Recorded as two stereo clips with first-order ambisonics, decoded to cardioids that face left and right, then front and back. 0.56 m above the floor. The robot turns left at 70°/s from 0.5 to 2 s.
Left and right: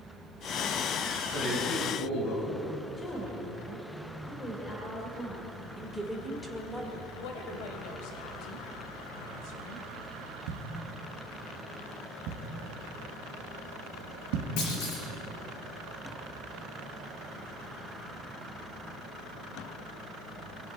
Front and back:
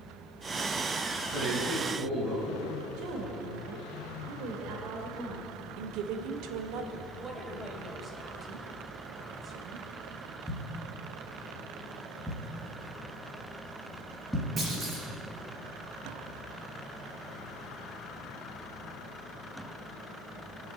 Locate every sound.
1.3 s a man speaking: 170° left, 6 m; by 2.9 s 120° left, 6 m
3.0 s a woman speaking: 160° left, 2.5 m
5.8 s a woman speaking: 175° right, 1.5 m
7.2 s a woman speaking: 100° left, 2 m
10.5 s a thud: 90° right, 2.5 m
14.6 s a clunk: 110° left, 4 m